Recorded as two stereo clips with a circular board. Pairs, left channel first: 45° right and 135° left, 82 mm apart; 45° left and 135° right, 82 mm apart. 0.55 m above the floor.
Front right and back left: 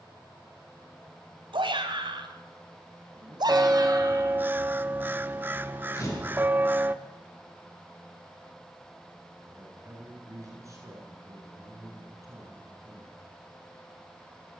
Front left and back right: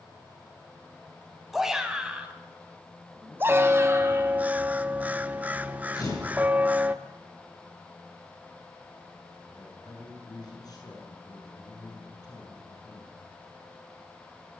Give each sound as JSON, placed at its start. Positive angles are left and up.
{"t": 1.5, "sound": "a shout", "azimuth_deg": 140, "distance_m": 4.5}
{"t": 3.5, "sound": "a bell", "azimuth_deg": 175, "distance_m": 1.0}
{"t": 6.0, "sound": "a camera shutter", "azimuth_deg": 5, "distance_m": 10.0}
{"t": 9.4, "sound": "a man speaking", "azimuth_deg": 85, "distance_m": 8.0}